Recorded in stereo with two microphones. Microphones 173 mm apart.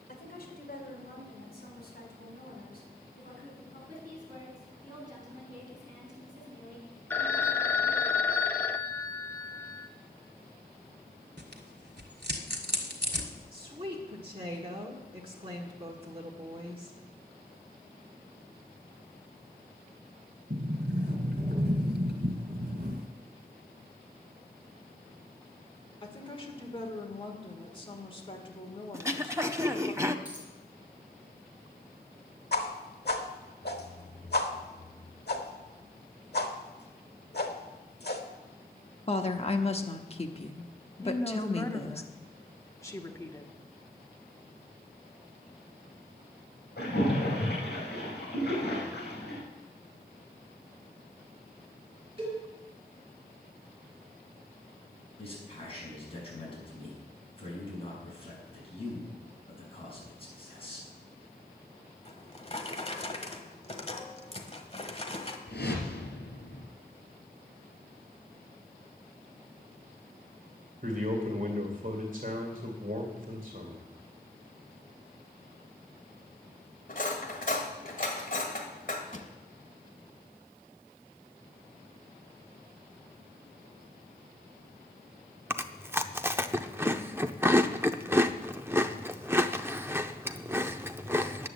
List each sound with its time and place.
0.1 s a woman speaking: 60° left (ahead or behind), 2.5 m; by 3.8 s 55° left (ahead or behind), 6.5 m
3.9 s a woman speaking: 20° right (ahead or behind), 5 m
7.1 s a phone ringing: 10° left (ahead or behind), 0.6 m
11.4 s tearing paper: 75° right (ahead or behind), 1.4 m
13.5 s a woman speaking: 30° right (ahead or behind), 1.6 m
20.5 s a sliding door: 75° right (ahead or behind), 1.7 m
26.0 s a woman speaking: 30° left (ahead or behind), 1.8 m
28.9 s throat clearing: 15° right (ahead or behind), 0.7 m
30.2 s a dropped coin: 10° right (ahead or behind), 3.5 m
32.5 s a whoosh: 70° left (ahead or behind), 1.1 m
39.1 s a woman speaking: 35° left (ahead or behind), 1.0 m
41.0 s a woman speaking: 15° left (ahead or behind), 1.0 m
46.8 s a splash: 65° left (ahead or behind), 6.5 m
52.2 s a cowbell: 30° right (ahead or behind), 6.5 m
55.2 s a man speaking: 35° left (ahead or behind), 6 m
62.0 s a drawer: 35° left (ahead or behind), 1.2 m
65.5 s a whoosh: 80° left, 2 m
70.8 s a man speaking: 50° right (ahead or behind), 2 m
76.9 s cutlery clinking: 55° left (ahead or behind), 1.7 m
79.1 s a pop: 50° left (ahead or behind), 1.2 m
85.5 s chewing: 15° right (ahead or behind), 0.5 m